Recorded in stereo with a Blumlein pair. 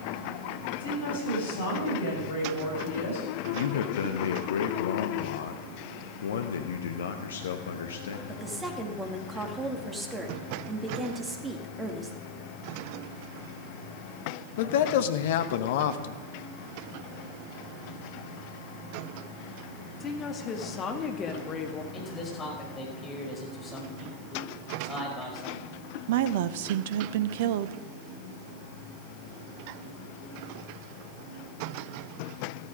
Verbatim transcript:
Didn't I say some would get a great war of this? You have done me a great wrong, one that you do not yourself understand. But the second woman caught hold of her skirt and began to speak earnestly. But that doesn't happen often. Didn't us his song again, Rabel? Into this topic they peered as into some deep blue, side by side. My love seemed to have been killed.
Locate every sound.
0.8 s a woman speaking: 65° left, 6.5 m
3.5 s a man speaking: 65° left, 0.9 m
8.3 s a woman speaking: 15° right, 2 m
14.6 s a man speaking: 55° left, 1.1 m
20.0 s a woman speaking: 25° left, 2.0 m
21.9 s a man speaking: 20° left, 5.5 m
26.1 s a woman speaking: 55° right, 0.7 m